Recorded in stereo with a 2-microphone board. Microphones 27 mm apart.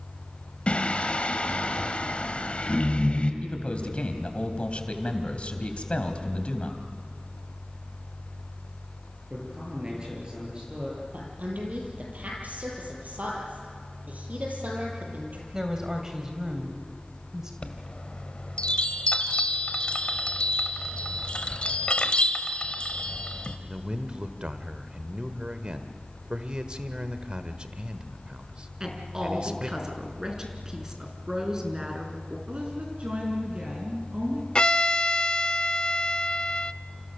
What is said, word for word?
He proposed again that all Bolshevik members should be expelled from the Duma. For the common nature is understood. But underneath the packed surface of the sawdust, the heat of summer had been... There was Archie's room. It's... The wind looked on her and knew her again, for he had seen her in the cottage and in the palace. And all and because of a wretched piece of rose madder before Elizabeth joined them again, only...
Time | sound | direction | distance
0.7 | singing | 45° left (ahead or behind) | 2.0 m
3.4 | a man speaking | 45° left (ahead or behind) | 3 m
9.3 | a man speaking | 35° right (ahead or behind) | 8 m
11.1 | a woman speaking | 65° right (ahead or behind) | 9 m
15.5 | a woman speaking | 20° right (ahead or behind) | 2.5 m
17.6 | a chime | 45° left (ahead or behind) | 1.7 m
23.6 | a man speaking | 35° right (ahead or behind) | 1.3 m
28.8 | a woman speaking | 20° right (ahead or behind) | 4.5 m
32.5 | a woman speaking | 45° right (ahead or behind) | 5.5 m
34.5 | a violin | 40° left (ahead or behind) | 0.8 m